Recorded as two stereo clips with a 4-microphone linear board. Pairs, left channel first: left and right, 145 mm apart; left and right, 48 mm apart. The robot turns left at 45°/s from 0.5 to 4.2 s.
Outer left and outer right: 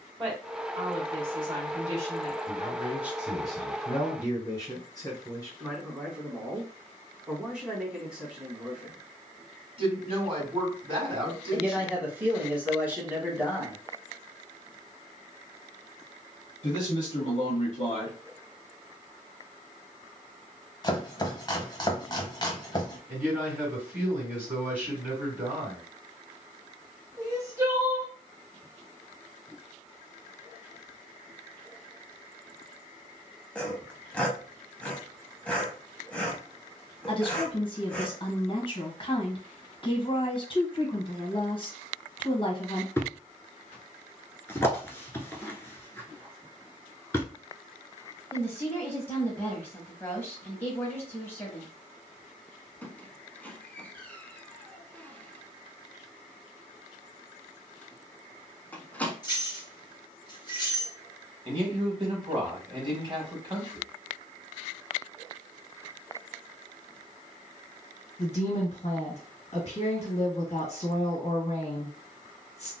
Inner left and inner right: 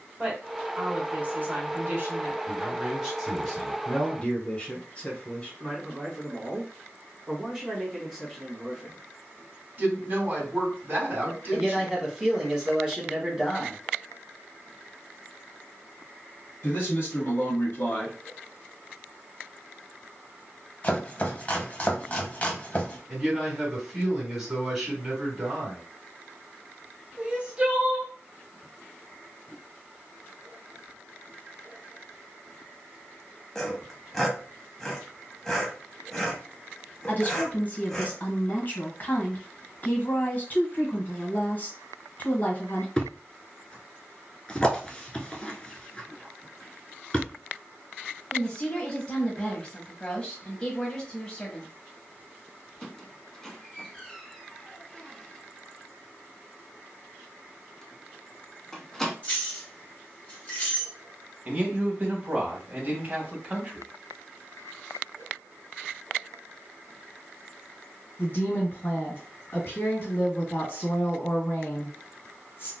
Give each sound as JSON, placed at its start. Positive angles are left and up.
{"t": 0.2, "sound": "a woman speaking", "azimuth_deg": -35, "distance_m": 1.9}
{"t": 2.5, "sound": "a man speaking", "azimuth_deg": -140, "distance_m": 2.0}
{"t": 3.9, "sound": "a man speaking", "side_deg": 30, "distance_m": 1.3}
{"t": 5.6, "sound": "a man speaking", "side_deg": -5, "distance_m": 1.8}
{"t": 9.8, "sound": "a woman speaking", "side_deg": -40, "distance_m": 2.0}
{"t": 11.5, "sound": "a man speaking", "side_deg": -10, "distance_m": 1.5}
{"t": 16.6, "sound": "a man speaking", "side_deg": 55, "distance_m": 1.6}
{"t": 20.8, "sound": "chopping", "side_deg": 30, "distance_m": 0.9}
{"t": 23.1, "sound": "a man speaking", "side_deg": -15, "distance_m": 2.5}
{"t": 27.2, "sound": "crying", "side_deg": -20, "distance_m": 1.1}
{"t": 33.5, "sound": "sawing", "side_deg": 10, "distance_m": 0.9}
{"t": 37.1, "sound": "a woman speaking", "side_deg": 35, "distance_m": 1.5}
{"t": 43.0, "sound": "a thud", "side_deg": 15, "distance_m": 0.9}
{"t": 48.3, "sound": "a woman speaking", "side_deg": 15, "distance_m": 1.0}
{"t": 52.8, "sound": "a squeak", "side_deg": 10, "distance_m": 0.7}
{"t": 59.2, "sound": "keys jangling", "side_deg": 30, "distance_m": 1.6}
{"t": 61.5, "sound": "a man speaking", "side_deg": -35, "distance_m": 1.7}
{"t": 68.2, "sound": "a woman speaking", "side_deg": 50, "distance_m": 2.0}